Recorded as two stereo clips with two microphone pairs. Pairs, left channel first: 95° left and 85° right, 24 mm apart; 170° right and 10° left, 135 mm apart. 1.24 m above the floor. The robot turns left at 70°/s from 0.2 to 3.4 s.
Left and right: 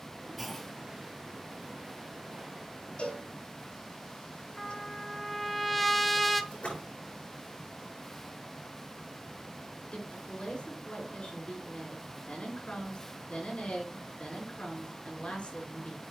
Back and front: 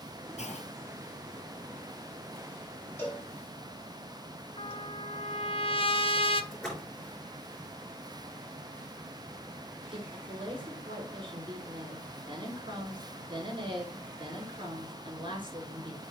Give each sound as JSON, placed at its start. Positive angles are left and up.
{"t": 0.4, "sound": "a clunk", "azimuth_deg": 180, "distance_m": 1.0}
{"t": 3.0, "sound": "a cowbell", "azimuth_deg": 115, "distance_m": 4.0}
{"t": 4.6, "sound": "a trumpet", "azimuth_deg": 180, "distance_m": 0.6}
{"t": 6.5, "sound": "a splash", "azimuth_deg": 100, "distance_m": 4.5}
{"t": 9.9, "sound": "a woman speaking", "azimuth_deg": 60, "distance_m": 4.5}